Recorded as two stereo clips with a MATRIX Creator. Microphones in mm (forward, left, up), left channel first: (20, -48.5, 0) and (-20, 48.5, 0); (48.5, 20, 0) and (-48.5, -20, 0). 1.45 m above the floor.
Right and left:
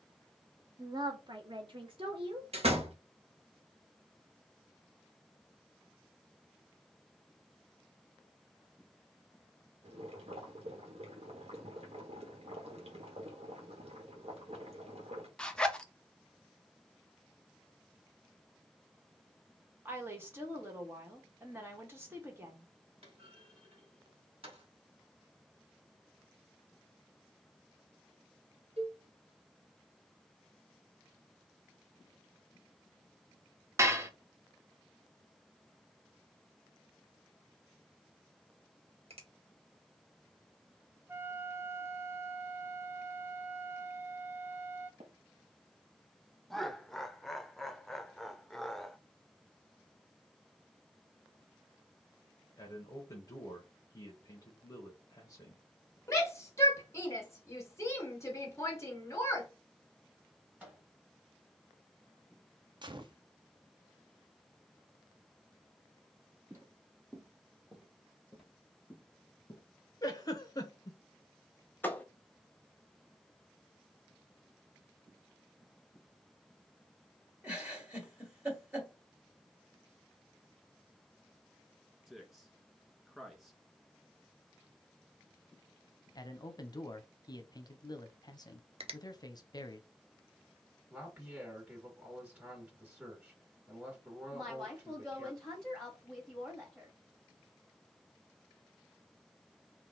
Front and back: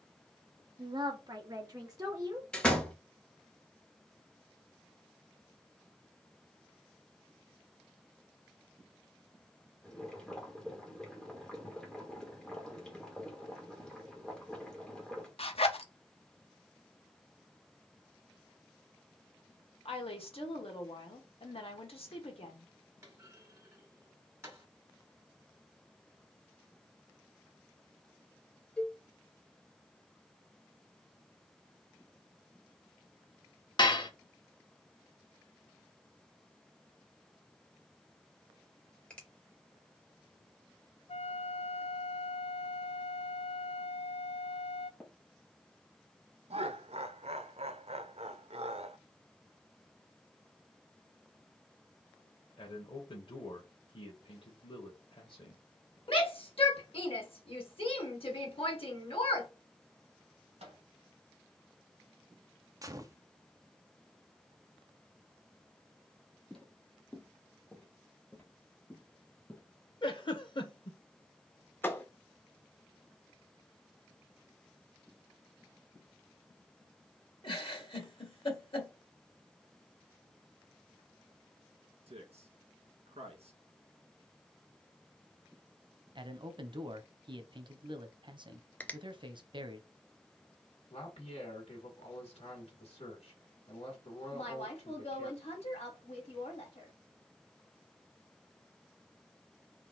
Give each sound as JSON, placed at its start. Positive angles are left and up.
{"t": 0.8, "sound": "a woman speaking", "azimuth_deg": 165, "distance_m": 0.7}
{"t": 2.5, "sound": "a door slam", "azimuth_deg": 100, "distance_m": 1.0}
{"t": 9.8, "sound": "boiling", "azimuth_deg": 105, "distance_m": 1.2}
{"t": 15.4, "sound": "a zipper", "azimuth_deg": 15, "distance_m": 0.6}
{"t": 19.9, "sound": "a woman speaking", "azimuth_deg": 45, "distance_m": 1.5}
{"t": 23.0, "sound": "a clunk", "azimuth_deg": 140, "distance_m": 1.7}
{"t": 28.8, "sound": "a cowbell", "azimuth_deg": 100, "distance_m": 0.9}
{"t": 33.8, "sound": "dishes clattering", "azimuth_deg": 55, "distance_m": 0.7}
{"t": 39.1, "sound": "a finger snap", "azimuth_deg": 100, "distance_m": 1.3}
{"t": 41.1, "sound": "a flute", "azimuth_deg": 45, "distance_m": 0.6}
{"t": 45.0, "sound": "tapping", "azimuth_deg": 100, "distance_m": 0.8}
{"t": 46.5, "sound": "laughter", "azimuth_deg": -155, "distance_m": 0.6}
{"t": 52.6, "sound": "a man speaking", "azimuth_deg": -10, "distance_m": 1.0}
{"t": 56.1, "sound": "a shout", "azimuth_deg": -5, "distance_m": 1.4}
{"t": 60.6, "sound": "a microwave", "azimuth_deg": -175, "distance_m": 1.7}
{"t": 62.8, "sound": "a gunshot", "azimuth_deg": 150, "distance_m": 0.5}
{"t": 66.5, "sound": "footsteps", "azimuth_deg": 100, "distance_m": 1.6}
{"t": 70.0, "sound": "a giggle", "azimuth_deg": -15, "distance_m": 0.8}
{"t": 71.8, "sound": "a thud", "azimuth_deg": -20, "distance_m": 0.8}
{"t": 77.4, "sound": "a giggle", "azimuth_deg": 40, "distance_m": 2.0}
{"t": 82.1, "sound": "a man speaking", "azimuth_deg": -160, "distance_m": 1.3}
{"t": 86.2, "sound": "a man speaking", "azimuth_deg": -115, "distance_m": 0.6}
{"t": 88.8, "sound": "a finger snap", "azimuth_deg": 95, "distance_m": 0.5}
{"t": 90.9, "sound": "a man speaking", "azimuth_deg": 40, "distance_m": 2.0}
{"t": 94.3, "sound": "a woman speaking", "azimuth_deg": 25, "distance_m": 1.8}